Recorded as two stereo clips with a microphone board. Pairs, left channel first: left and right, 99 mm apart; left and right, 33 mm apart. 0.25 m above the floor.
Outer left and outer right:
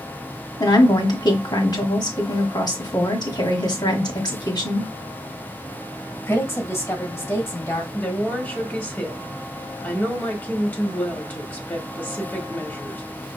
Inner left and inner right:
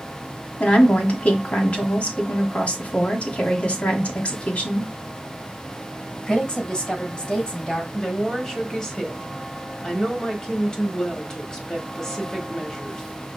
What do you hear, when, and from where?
0.6 s a woman speaking: 45° left (ahead or behind), 1.6 m
6.3 s a woman speaking: 25° left (ahead or behind), 1.6 m
7.9 s a woman speaking: 20° left (ahead or behind), 1.3 m